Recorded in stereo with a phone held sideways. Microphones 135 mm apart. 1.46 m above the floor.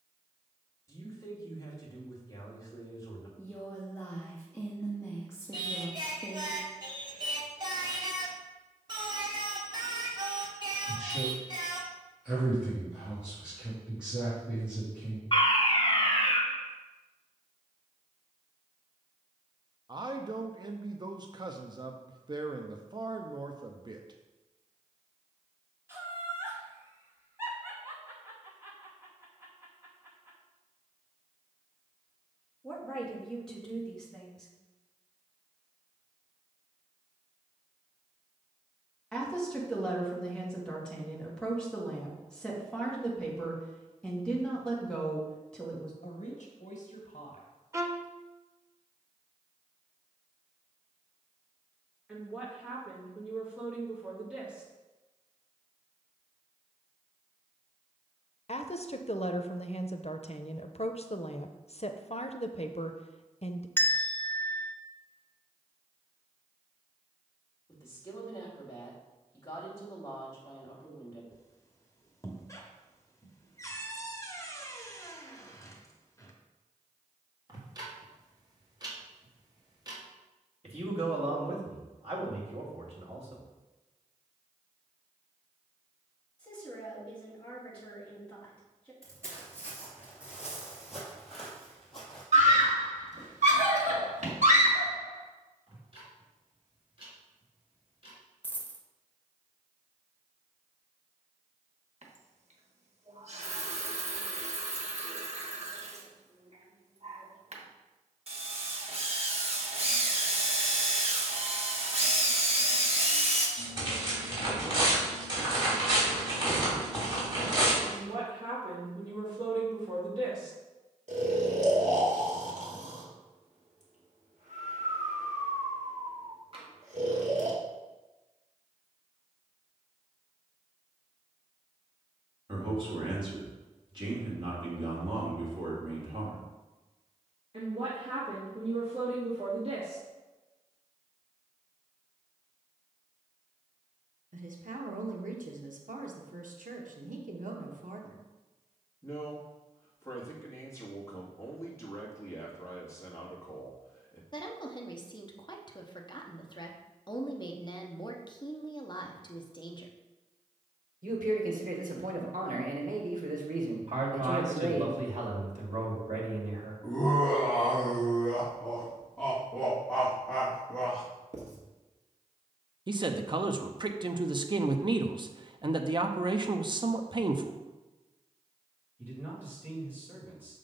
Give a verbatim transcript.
Do you think you have to do with galley slaves or not? You're live in the mix with your favorite. In short, everything in the house was kept exactly as it came. I don't envy those cousins up there in the far north a bit. What right have you to do these things? Athos took the letter from the hands of D'Artagnan, approached the lamp, set fire to the paper, and did not let go till it was a rich oyster pie. And what happened when you were floating before the disk? Athos took the letter from the hands of D'Artagnan, approached the lamp, set fire to the paper, and... With the skill of an acrobat, he got into the lodge by an upper window. If you will go along with me, I will make your fortune also. Cicero is an arbiter in thought. When you were floating before the disk. Her hopes were answered. Jane had not been gone long before it rained hard. And what happened when you were floating before the disk? But his power only reaches as far as the first church, and he can go no farther. No, for I think an answer will come only directly after I have sent out a call. And but Uncle Henry seemed quite to have forgotten the threat, only made Nan more keenly alive to his danger. You appear to consider this a point of honor, and it may be for this reason. Hard by stood lovely Helen with the robe ready near her. He said the colors were pricked into the skin with needles, and that the operation was somewhat painful. He did not disdain his servants,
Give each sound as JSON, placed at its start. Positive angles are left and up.
{"t": 0.9, "sound": "a man speaking", "side_deg": 25, "distance_m": 2.5}
{"t": 3.4, "sound": "a woman speaking", "side_deg": 20, "distance_m": 1.0}
{"t": 5.5, "sound": "singing", "side_deg": -30, "distance_m": 1.2}
{"t": 10.9, "sound": "a man speaking", "side_deg": -5, "distance_m": 3.0}
{"t": 15.3, "sound": "a fire alarm", "side_deg": 40, "distance_m": 1.2}
{"t": 19.9, "sound": "a man speaking", "side_deg": -35, "distance_m": 0.5}
{"t": 25.9, "sound": "laughter", "side_deg": -20, "distance_m": 2.5}
{"t": 32.6, "sound": "a woman speaking", "side_deg": 5, "distance_m": 1.9}
{"t": 39.1, "sound": "a woman speaking", "side_deg": 5, "distance_m": 1.8}
{"t": 46.0, "sound": "a woman speaking", "side_deg": 70, "distance_m": 1.8}
{"t": 47.7, "sound": "a violin", "side_deg": -20, "distance_m": 0.7}
{"t": 52.1, "sound": "a woman speaking", "side_deg": -10, "distance_m": 2.0}
{"t": 58.5, "sound": "a woman speaking", "side_deg": 50, "distance_m": 0.5}
{"t": 63.8, "sound": "a bell", "side_deg": 15, "distance_m": 0.7}
{"t": 67.7, "sound": "a woman speaking", "side_deg": 20, "distance_m": 2.5}
{"t": 71.3, "sound": "a squeak", "side_deg": 25, "distance_m": 1.0}
{"t": 77.5, "sound": "ticking", "side_deg": -30, "distance_m": 1.6}
{"t": 80.6, "sound": "a man speaking", "side_deg": -50, "distance_m": 2.5}
{"t": 86.4, "sound": "a woman speaking", "side_deg": 10, "distance_m": 3.0}
{"t": 89.0, "sound": "footsteps", "side_deg": -25, "distance_m": 1.8}
{"t": 92.3, "sound": "a scream", "side_deg": -65, "distance_m": 2.0}
{"t": 95.7, "sound": "ticking", "side_deg": -40, "distance_m": 3.5}
{"t": 98.4, "sound": "a dropped coin", "side_deg": 15, "distance_m": 0.7}
{"t": 102.0, "sound": "a running tap", "side_deg": -55, "distance_m": 1.2}
{"t": 108.3, "sound": "a drill", "side_deg": -50, "distance_m": 1.3}
{"t": 113.6, "sound": "tearing paper", "side_deg": -35, "distance_m": 3.0}
{"t": 117.8, "sound": "a woman speaking", "side_deg": -35, "distance_m": 3.0}
{"t": 121.1, "sound": "snoring", "side_deg": -60, "distance_m": 1.9}
{"t": 126.5, "sound": "tapping", "side_deg": -40, "distance_m": 1.6}
{"t": 132.5, "sound": "a man speaking", "side_deg": -40, "distance_m": 2.5}
{"t": 137.5, "sound": "a woman speaking", "side_deg": -45, "distance_m": 1.9}
{"t": 144.3, "sound": "a woman speaking", "side_deg": -75, "distance_m": 1.1}
{"t": 149.0, "sound": "a man speaking", "side_deg": 20, "distance_m": 1.9}
{"t": 154.3, "sound": "a woman speaking", "side_deg": 35, "distance_m": 0.9}
{"t": 161.0, "sound": "a man speaking", "side_deg": -85, "distance_m": 1.6}
{"t": 163.9, "sound": "a man speaking", "side_deg": -60, "distance_m": 2.0}
{"t": 166.8, "sound": "laughter", "side_deg": 5, "distance_m": 2.5}
{"t": 171.3, "sound": "writing", "side_deg": -60, "distance_m": 1.4}
{"t": 172.9, "sound": "a man speaking", "side_deg": -35, "distance_m": 0.6}
{"t": 179.0, "sound": "a man speaking", "side_deg": -15, "distance_m": 3.0}